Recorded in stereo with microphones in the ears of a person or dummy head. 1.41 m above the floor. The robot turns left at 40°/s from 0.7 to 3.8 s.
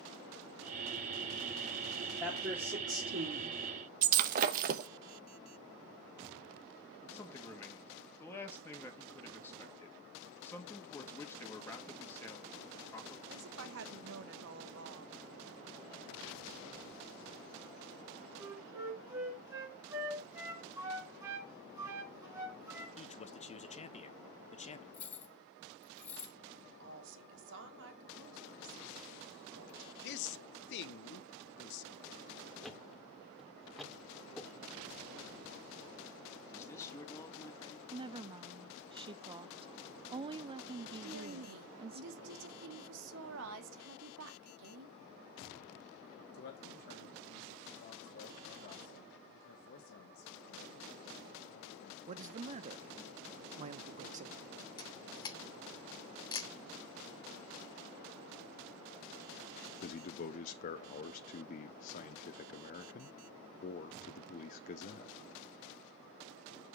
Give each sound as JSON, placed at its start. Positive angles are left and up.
{"t": 2.2, "sound": "a man speaking", "azimuth_deg": -15, "distance_m": 3.0}
{"t": 4.0, "sound": "breaking glass", "side_deg": -45, "distance_m": 1.0}
{"t": 7.0, "sound": "a man speaking", "side_deg": 20, "distance_m": 1.8}
{"t": 13.3, "sound": "a woman speaking", "side_deg": -75, "distance_m": 1.3}
{"t": 18.4, "sound": "a flute", "side_deg": -20, "distance_m": 4.0}
{"t": 23.0, "sound": "a man speaking", "side_deg": 30, "distance_m": 1.1}
{"t": 24.9, "sound": "keys jangling", "side_deg": 10, "distance_m": 0.8}
{"t": 26.8, "sound": "a woman speaking", "side_deg": -65, "distance_m": 3.0}
{"t": 30.0, "sound": "a man speaking", "side_deg": 60, "distance_m": 1.2}
{"t": 32.6, "sound": "a thud", "side_deg": 5, "distance_m": 1.8}
{"t": 36.5, "sound": "a man speaking", "side_deg": 20, "distance_m": 2.0}
{"t": 37.9, "sound": "a woman speaking", "side_deg": -30, "distance_m": 0.6}
{"t": 41.0, "sound": "a woman speaking", "side_deg": -80, "distance_m": 2.5}
{"t": 46.3, "sound": "a man speaking", "side_deg": 45, "distance_m": 2.5}
{"t": 52.1, "sound": "a man speaking", "side_deg": -45, "distance_m": 0.7}
{"t": 54.8, "sound": "a camera shutter", "side_deg": 20, "distance_m": 1.5}
{"t": 59.8, "sound": "a man speaking", "side_deg": 50, "distance_m": 0.8}